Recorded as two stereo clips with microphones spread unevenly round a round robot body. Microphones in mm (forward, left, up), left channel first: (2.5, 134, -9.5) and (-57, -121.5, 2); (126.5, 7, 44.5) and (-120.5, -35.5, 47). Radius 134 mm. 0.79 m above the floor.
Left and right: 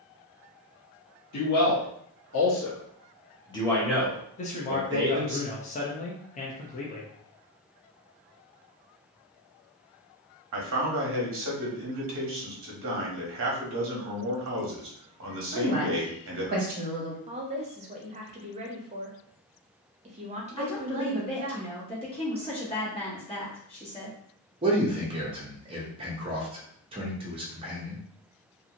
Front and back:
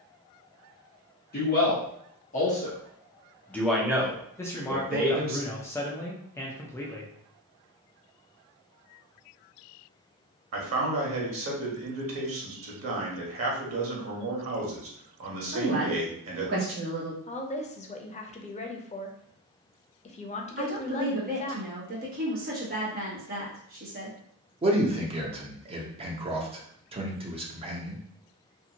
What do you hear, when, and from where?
1.3 s a man speaking: 60° left, 1.5 m; by 5.4 s 130° right, 1.0 m
4.4 s a man speaking: 80° left, 0.6 m
10.5 s a man speaking: 140° right, 1.1 m
15.5 s a woman speaking: 160° right, 1.4 m
17.3 s a woman speaking: 45° right, 0.5 m
20.6 s a woman speaking: 140° left, 1.4 m
24.6 s a man speaking: 145° right, 0.6 m